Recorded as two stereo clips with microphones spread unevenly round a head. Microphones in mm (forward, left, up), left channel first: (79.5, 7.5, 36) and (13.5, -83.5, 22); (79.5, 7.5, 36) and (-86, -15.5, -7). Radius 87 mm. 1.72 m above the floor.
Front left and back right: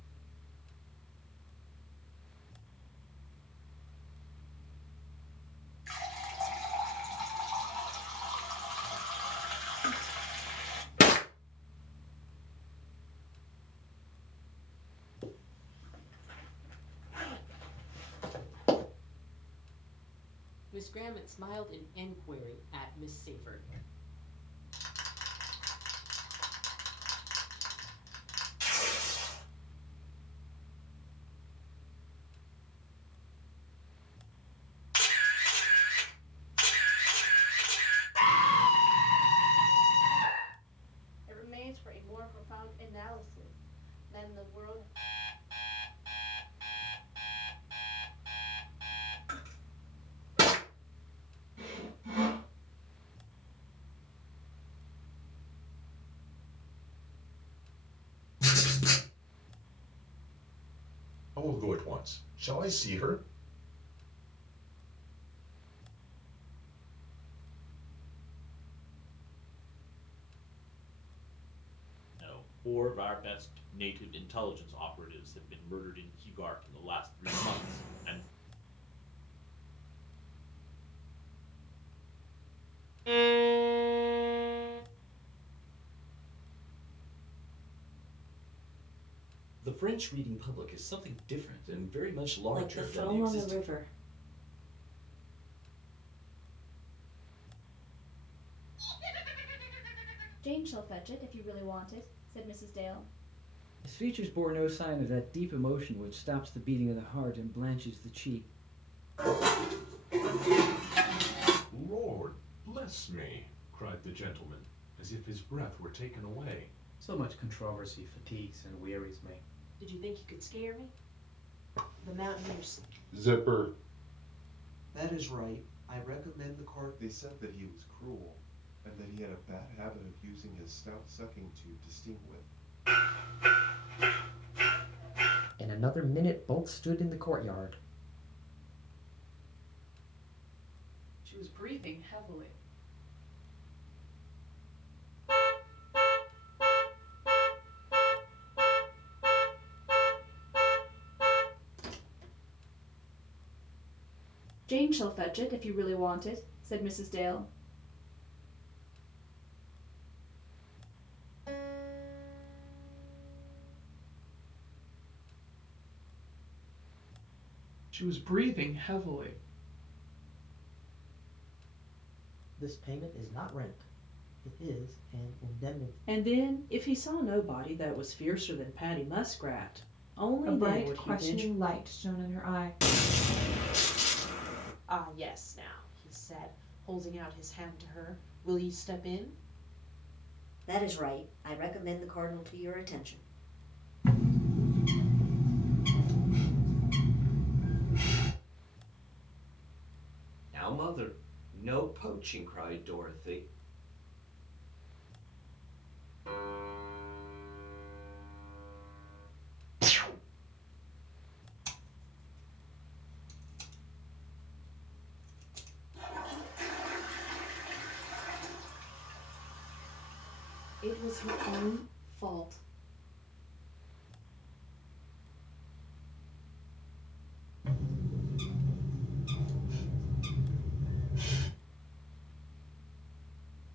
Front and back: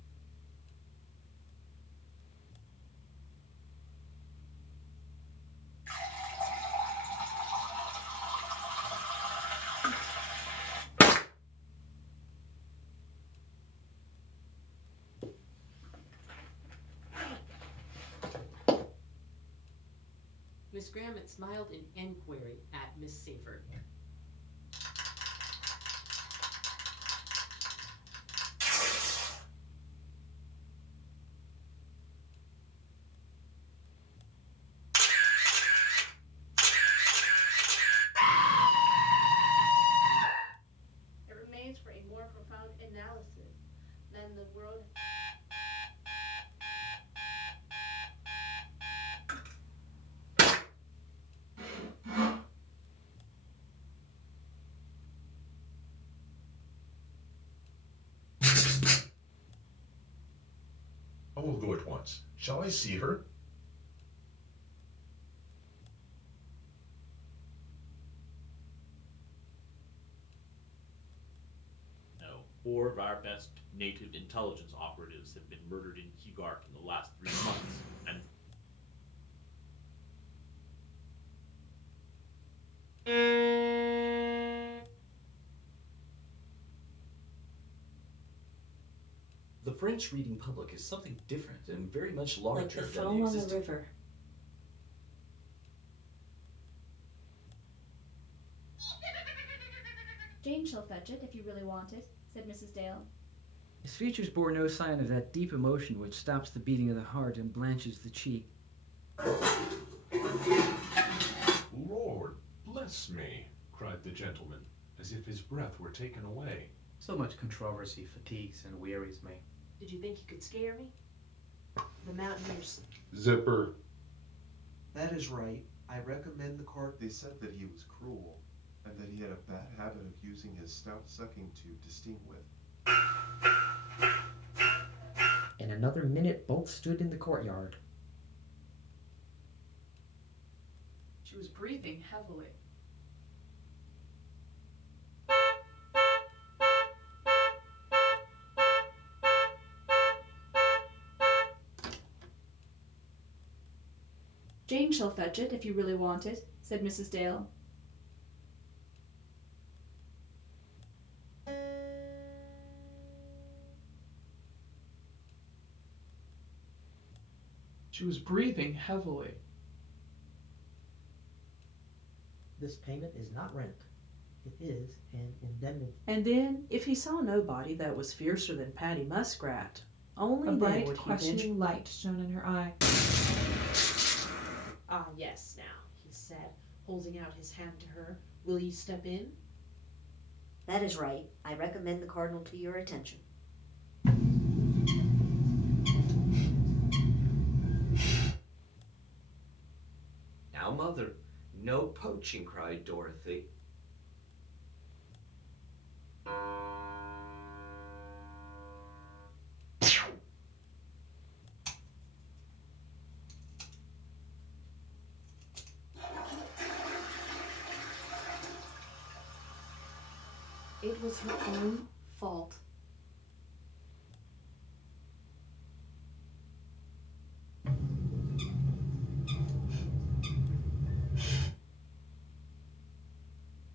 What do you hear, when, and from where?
5.9 s a running tap: 20° right, 0.9 m
9.8 s crushing: 85° left, 0.5 m
15.2 s a zipper: 45° left, 0.7 m
20.7 s a man speaking: 15° left, 1.0 m
23.7 s ticking: 10° left, 0.8 m
28.6 s tearing paper: 105° left, 1.5 m
34.9 s a camera shutter: 110° left, 1.0 m
38.1 s a scream: 30° left, 1.1 m
41.3 s a woman speaking: 5° right, 1.4 m
45.0 s an alarm clock: 75° right, 1.9 m
49.3 s crushing: straight behind, 1.2 m
51.6 s sawing: 150° right, 1.6 m
58.4 s writing: 55° left, 0.6 m
61.4 s a man speaking: 70° right, 1.5 m
72.2 s a man speaking: 40° left, 0.8 m
77.2 s an explosion: 10° right, 0.6 m
83.1 s a violin: 130° right, 0.9 m
89.6 s a man speaking: 105° right, 1.1 m
92.5 s a woman speaking: 120° right, 1.1 m
98.8 s laughter: straight ahead, 1.2 m
100.4 s a woman speaking: 50° left, 0.6 m
103.8 s a man speaking: 170° right, 0.5 m
109.2 s dishes clattering: 35° right, 0.8 m
111.7 s a man speaking: 55° left, 1.0 m
117.0 s a man speaking: 90° left, 0.7 m
119.8 s a woman speaking: 75° right, 1.6 m
121.8 s a zipper: 135° right, 0.6 m
124.9 s a woman speaking: 80° right, 1.6 m
127.0 s a man speaking: 150° right, 1.4 m
132.9 s hammering: 105° left, 1.1 m
135.6 s a man speaking: 25° left, 0.6 m
141.2 s a woman speaking: 160° right, 1.2 m
145.3 s an alarm: 70° left, 1.0 m
151.8 s tearing paper: 175° right, 0.7 m
154.7 s a woman speaking: 125° left, 0.7 m
161.5 s a guitar: 15° right, 2.0 m
167.9 s a woman speaking: 110° right, 1.2 m
172.6 s a man speaking: 5° left, 0.8 m
176.1 s a woman speaking: 110° left, 0.8 m
180.4 s a woman speaking: 125° left, 0.5 m
182.8 s a gunshot: 40° left, 0.6 m
184.9 s a woman speaking: 35° right, 1.4 m
190.7 s a woman speaking: 85° left, 0.9 m
194.0 s a bird: straight ahead, 2 m
200.5 s a man speaking: 140° right, 1.1 m
206.2 s a piano: 110° right, 1.5 m
209.8 s a gunshot: 115° right, 0.5 m
211.7 s scissors: 70° right, 2 m
215.9 s a toilet flushing: 50° right, 1.5 m
220.8 s a woman speaking: 105° left, 0.9 m
227.6 s a bird: 65° right, 2 m